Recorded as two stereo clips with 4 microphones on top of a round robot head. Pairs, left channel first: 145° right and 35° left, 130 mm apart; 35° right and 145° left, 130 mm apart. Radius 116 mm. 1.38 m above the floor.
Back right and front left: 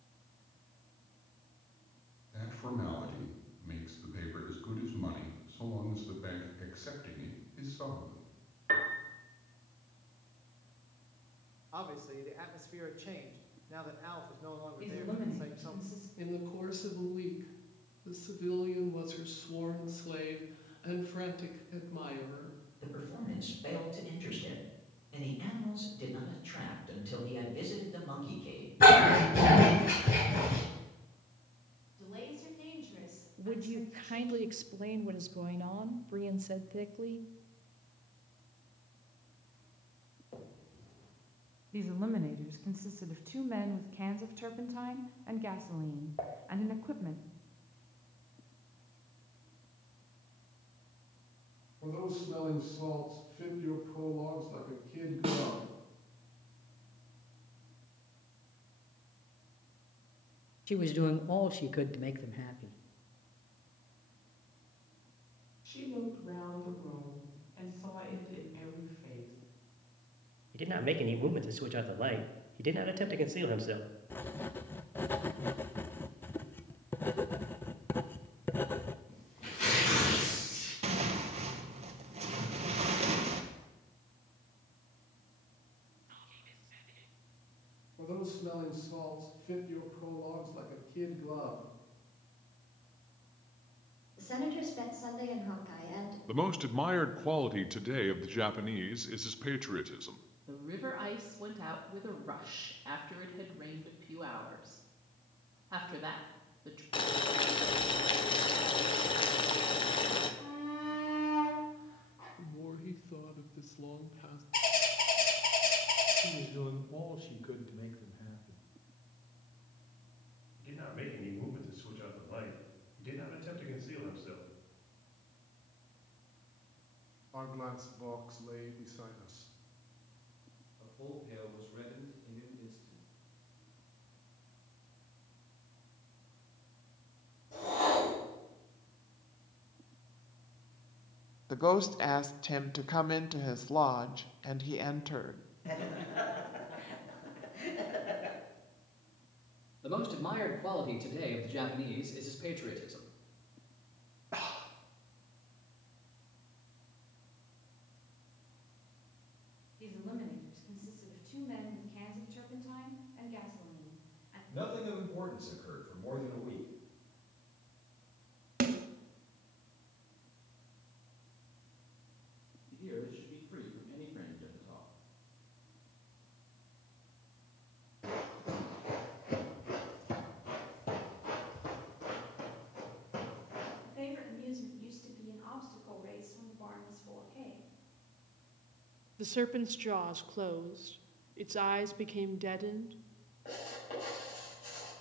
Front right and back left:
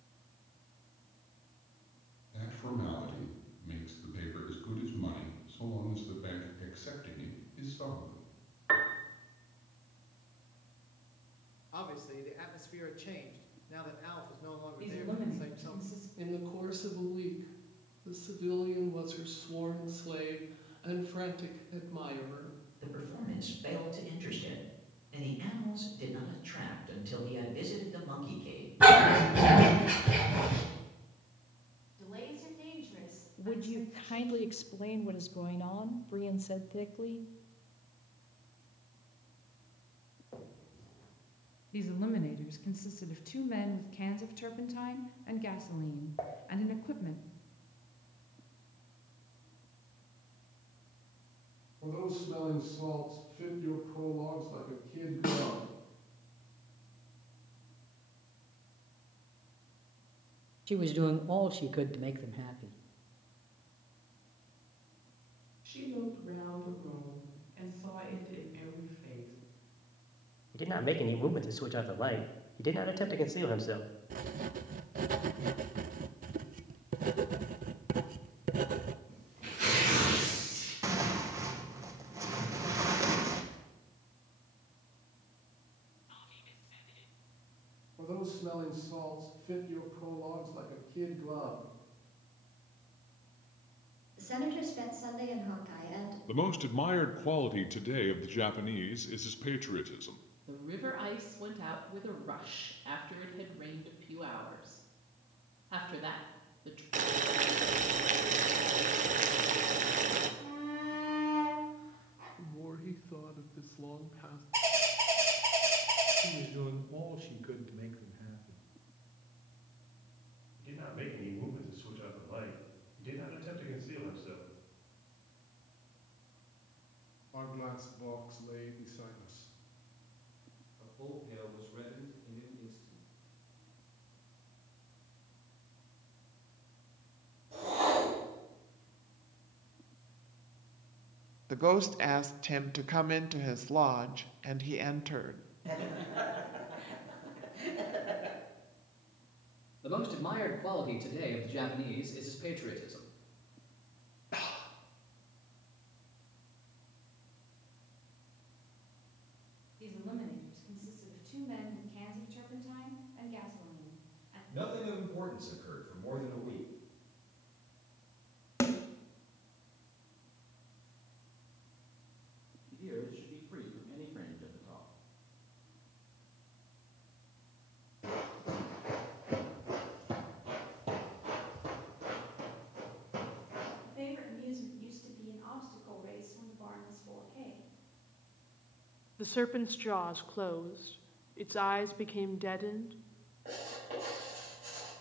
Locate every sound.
2.3 s a man speaking: 75° right, 3 m
8.7 s a piano: 65° left, 1.6 m
11.7 s a man speaking: 40° right, 1.5 m
14.8 s a woman speaking: 170° right, 3 m
16.2 s a woman speaking: 165° right, 2 m
22.8 s a man speaking: 165° left, 6 m
28.8 s a dog barking: 135° right, 5.5 m
32.0 s a woman speaking: 115° right, 4.5 m
33.4 s a woman speaking: 10° left, 0.6 m
40.3 s a finger snap: 105° right, 2.5 m
41.7 s a woman speaking: 40° right, 0.7 m
46.2 s dishes clattering: 95° right, 0.9 m
51.8 s a man speaking: 165° right, 7.5 m
55.2 s a snare drum: 15° right, 1.5 m
60.7 s a man speaking: 165° right, 0.8 m
65.7 s a woman speaking: 155° left, 4.5 m
70.5 s a man speaking: 30° left, 1.1 m
74.1 s writing: 140° left, 0.5 m
79.1 s tearing paper: 175° left, 5.5 m
80.8 s tearing paper: 75° left, 1.0 m
86.1 s whispering: 10° left, 1.0 m
88.0 s a man speaking: 150° right, 2.5 m
94.2 s a woman speaking: 155° left, 4 m
96.3 s a man speaking: 50° right, 0.7 m
100.5 s a woman speaking: 105° left, 1.4 m
106.9 s boiling: 165° left, 0.9 m
110.4 s a shout: 150° left, 5 m
112.4 s a woman speaking: 110° right, 1.0 m
114.5 s a bird: 145° right, 1.6 m
116.2 s a man speaking: 160° left, 1.4 m
120.6 s a man speaking: 160° right, 5.5 m
127.3 s a man speaking: 55° right, 1.3 m
130.8 s a man speaking: 160° right, 5.5 m
137.5 s a whoosh: 175° right, 3.5 m
141.5 s a woman speaking: 160° left, 0.6 m
145.7 s laughter: 170° right, 2.5 m
149.8 s a man speaking: 90° right, 3 m
154.3 s breathing: 35° right, 1.0 m
159.8 s a woman speaking: 170° right, 4 m
164.5 s a man speaking: 165° left, 6.5 m
168.6 s a snare drum: 35° left, 0.6 m
172.7 s a man speaking: 140° right, 2 m
178.0 s running footsteps: 60° right, 1.7 m; by 183.7 s straight behind, 5.5 m
183.8 s a woman speaking: 170° right, 6 m
189.2 s a woman speaking: 40° left, 0.5 m
193.4 s writing: 175° right, 7.5 m